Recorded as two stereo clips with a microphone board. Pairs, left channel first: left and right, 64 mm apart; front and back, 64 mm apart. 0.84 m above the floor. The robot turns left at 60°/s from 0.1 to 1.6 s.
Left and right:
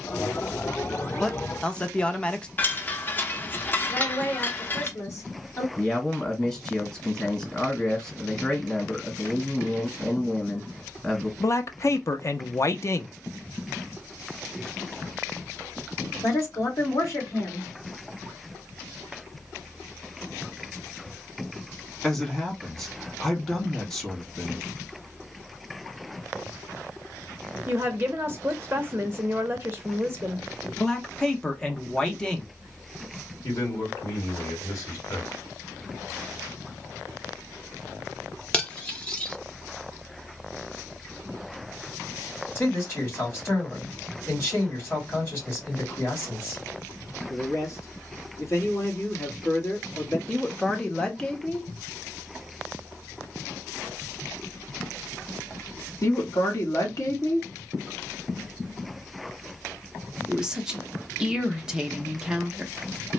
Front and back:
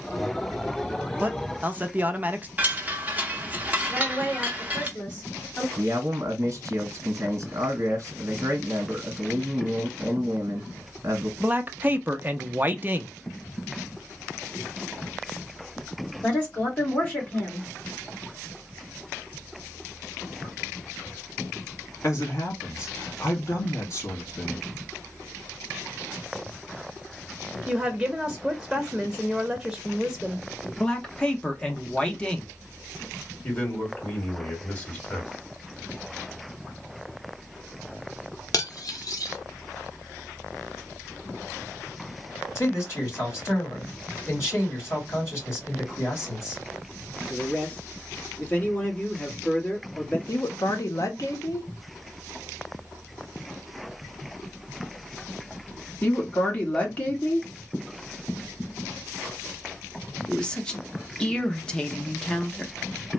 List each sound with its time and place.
1.2 s a man speaking: 175° left, 0.5 m; by 2.5 s 155° left, 0.5 m
2.6 s a chime: 130° left, 0.7 m
3.9 s a woman speaking: 50° left, 2 m
5.8 s a man speaking: 170° left, 1.3 m
11.4 s a man speaking: 125° left, 0.5 m
16.2 s a woman speaking: 60° left, 1.9 m
22.0 s a man speaking: 15° left, 1.4 m
27.7 s a woman speaking: 105° right, 0.6 m
30.8 s a man speaking: 35° left, 0.8 m
33.4 s a man speaking: 65° left, 2.5 m
38.5 s cutlery clinking: 20° left, 0.8 m
42.5 s a man speaking: 40° left, 2.5 m
47.3 s a man speaking: 60° left, 1.5 m
50.3 s a woman speaking: 15° left, 0.8 m
56.0 s a woman speaking: 65° left, 1.4 m
60.3 s a woman speaking: 40° right, 0.6 m